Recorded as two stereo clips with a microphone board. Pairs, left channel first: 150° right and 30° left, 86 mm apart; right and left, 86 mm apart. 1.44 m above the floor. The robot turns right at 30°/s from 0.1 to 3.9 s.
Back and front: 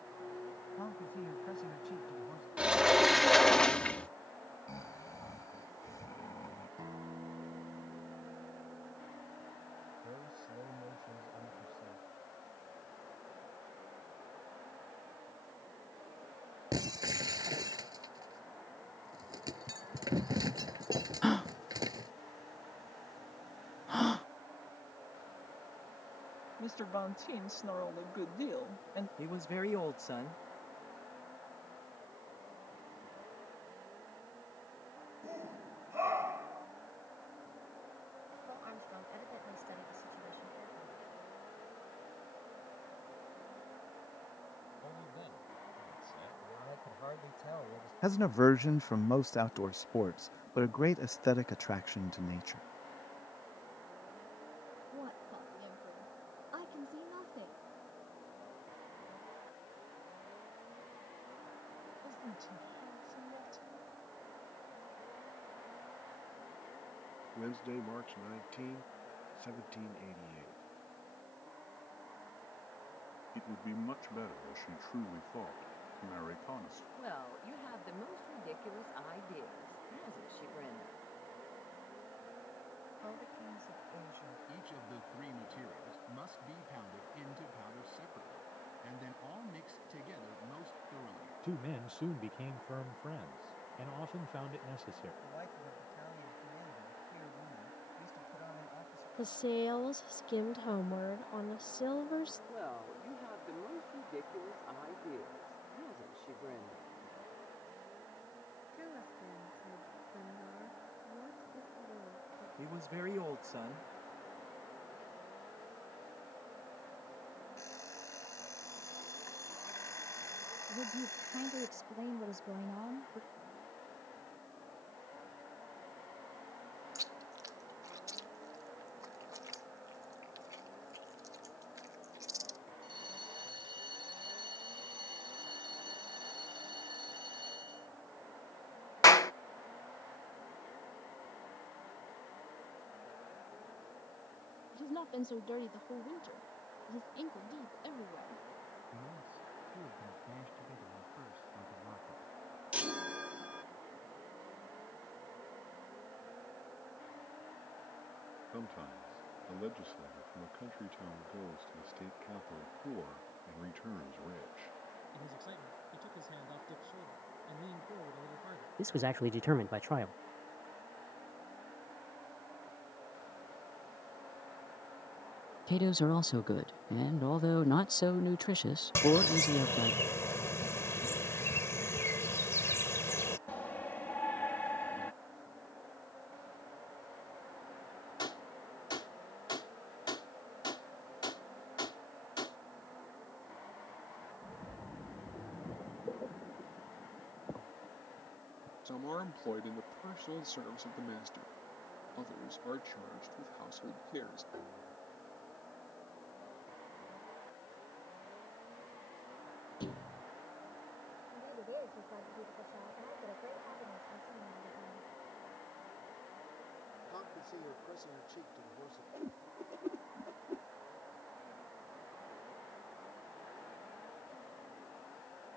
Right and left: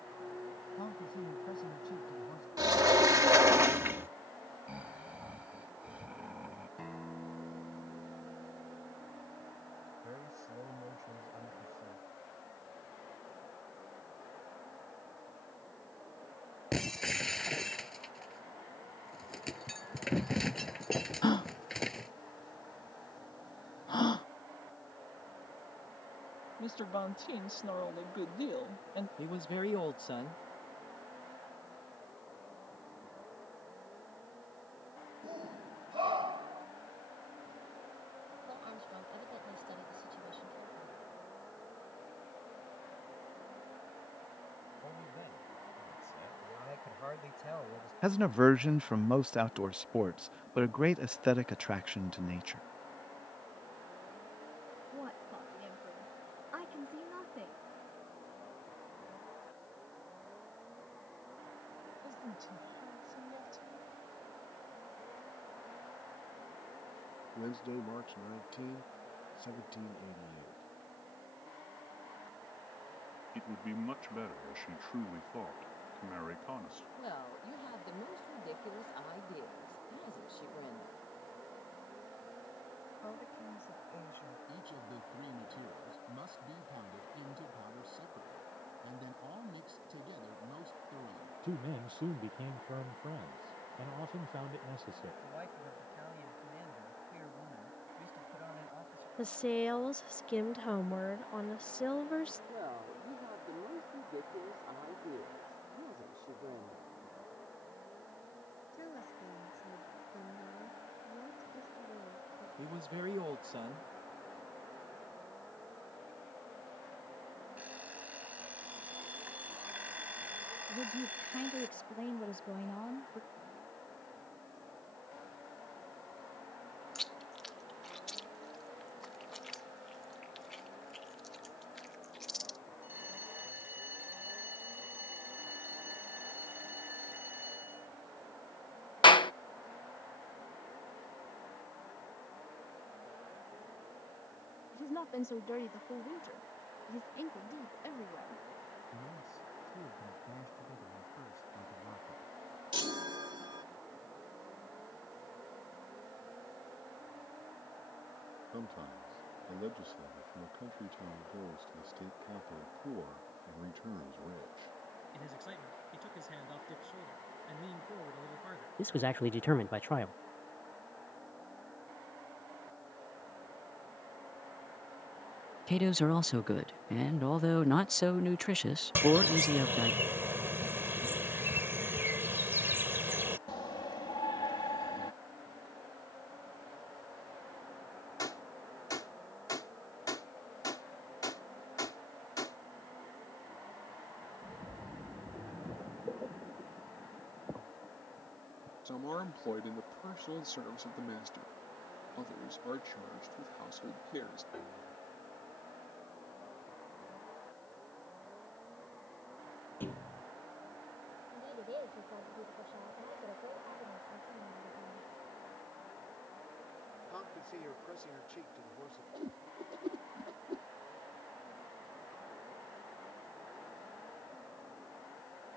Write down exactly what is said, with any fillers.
康复性开始去普通话。Very slow motions unperceived. Mister Bonteen snarled a good deal, and he was very old, son. Paul Armstrong evidently studied the situation carefully. Only then, Yana could hardly tell whether has an aversion from most outdoor sports, but a great aesthetic attraction to nature. What, thought the Emperor? I can see nothing. Isn't he handsome yet? Wednesday, March nineteenth, seventeen eighty-eight. It would be much better, as she truly thought, to marry Coniston. Well, you have the most ridiculous ideas, hasn't she, Brenda? Of the kings of Asia, each of the three materials must be pounded into powder separately, and then all mixed together most thoroughly. Two men soon became firm friends, and often found it necessary. The wife of a battalion commander, a queer woman, used to put on an officer. The sails skimmed homeward on the silver. Well, you have the most ridiculous ideas, hasn't she, Brenda? Tell us then, said Grimnar, what is the word that... He was very old, son. Would you kindly explain what is going on? It has not been so dirty the whole winter. It is ankle deep everywhere. Immense hoods have dashed together and burst like a rocket. Sometimes, a legislator from a country town goes to the state capital poor and returns rich. In his excitement, he took his hand off Dick's shoulder and leaned forward a little farther. This was actually determined by trial. Potatoes are also good, and although not so nutritious or easy of digestion. Some are employed in the personal service of the master. Others are charged with household cares. Indeed it is, replied the beautiful child, and I get a great happiness from singing all the time. Tom could see her pressing her cheek to the horse's...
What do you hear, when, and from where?
0.8 s a man speaking: 95° right; by 2.5 s 40° right
2.6 s a sliding door: 100° left; by 4.1 s 140° left
4.7 s snoring: 165° left
6.8 s a guitar: straight ahead
10.0 s a man speaking: 40° left
16.7 s breaking glass: 5° right
21.2 s a gasp: 60° right
26.6 s a woman speaking: 105° right
29.2 s a man speaking: 100° right
35.2 s a shout: 85° left
38.5 s a woman speaking: 85° left
44.8 s a man speaking: 145° right
46.4 s a man speaking: 175° right
48.0 s a man speaking: 165° left
54.9 s a woman speaking: 20° left
62.0 s a woman speaking: 55° left
67.3 s a man speaking: 80° right
73.3 s a man speaking: 165° left
77.0 s a woman speaking: 80° right
83.0 s a woman speaking: 30° right
84.5 s a man speaking: 105° left
91.4 s a man speaking: 110° left
95.2 s a man speaking: 160° left
99.2 s a woman speaking: 165° right
102.5 s a woman speaking: 115° left
108.7 s a woman speaking: 40° right
112.6 s a man speaking: 80° left
117.6 s an alarm clock: 160° left
120.7 s a woman speaking: 20° right
127.0 s chewing: 5° right
132.8 s a fire alarm: 25° left
139.0 s a clap: 105° right
144.7 s a woman speaking: 145° right
148.9 s a man speaking: 40° right
152.7 s a chime: 105° left
158.5 s a man speaking: 105° left
165.1 s a man speaking: 5° left
168.8 s a man speaking: 25° right
175.7 s a man speaking: 175° right
178.9 s a bird: 155° left
183.5 s a shout: 85° right
188.2 s a gunshot: 135° right
194.4 s a splash: 170° left
198.8 s a man speaking: 125° right
204.5 s a piano: 10° right
209.8 s a thud: 155° right
211.3 s a woman speaking: 80° left
217.1 s a man speaking: 165° right
219.1 s a whoosh: 85° left